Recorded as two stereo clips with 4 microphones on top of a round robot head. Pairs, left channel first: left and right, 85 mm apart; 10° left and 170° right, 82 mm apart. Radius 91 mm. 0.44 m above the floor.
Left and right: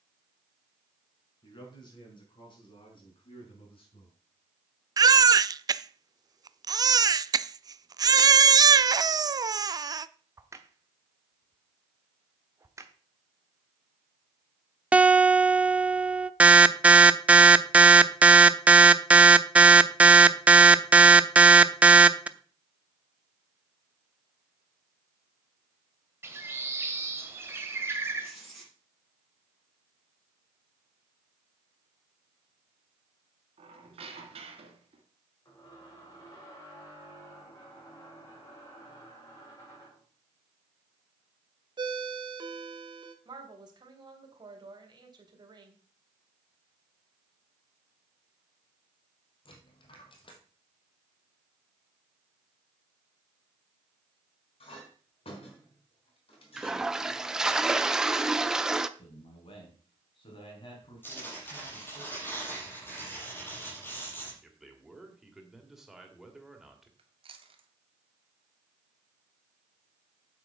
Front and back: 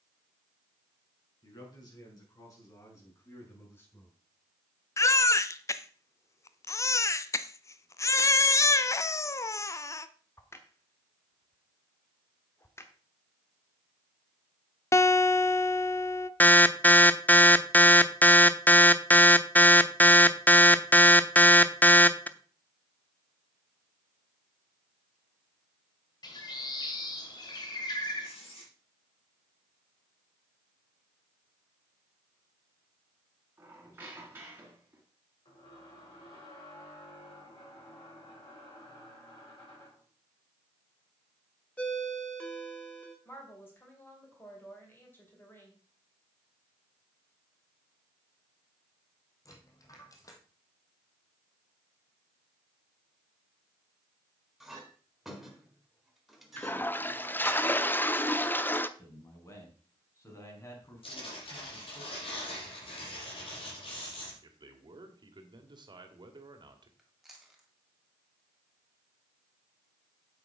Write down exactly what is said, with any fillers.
He rubbed his hands across his eyes and cleared them of the smoke. Marvel was coming along the corridor in answer to the ring. In my way, so that I had perforce to If they were, he could then decide whether or not to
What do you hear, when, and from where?
1.4 s a man speaking: 50° left, 5.5 m; by 4.2 s 75° left, 5.5 m
5.0 s a baby crying: 45° right, 0.5 m
10.4 s a crack: 45° right, 1.3 m
14.9 s a guitar: 20° right, 0.6 m
16.4 s an alarm: 35° right, 0.8 m
26.2 s a bird: 30° right, 1.9 m
28.2 s writing: straight ahead, 5.5 m
33.6 s a squeak: 100° right, 2.5 m
35.5 s a squeak: 40° left, 5 m
41.8 s a ringtone: 65° right, 1.7 m
43.2 s a woman speaking: 55° right, 3.5 m
49.5 s a dropped coin: 60° left, 2.5 m
54.6 s a clink: 100° left, 4 m
56.6 s a toilet flushing: 15° right, 0.8 m
59.0 s a man speaking: 65° left, 4.5 m
61.0 s tearing paper: 25° left, 5.5 m
64.4 s a man speaking: 175° right, 2 m
67.0 s chewing: 80° right, 1.8 m